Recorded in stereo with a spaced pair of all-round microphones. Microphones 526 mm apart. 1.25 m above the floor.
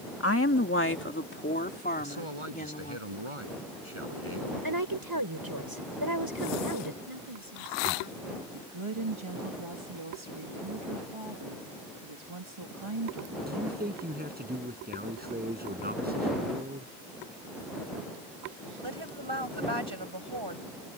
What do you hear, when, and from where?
0.2 s a woman speaking: 25° left (ahead or behind); by 3.0 s 15° left (ahead or behind)
2.0 s a man speaking: 70° right (ahead or behind)
4.6 s a woman speaking: 40° right (ahead or behind)
7.1 s a woman speaking: 80° right
8.4 s a woman speaking: 65° right (ahead or behind)
13.5 s a man speaking: 15° right (ahead or behind)
18.8 s a woman speaking: 50° right (ahead or behind)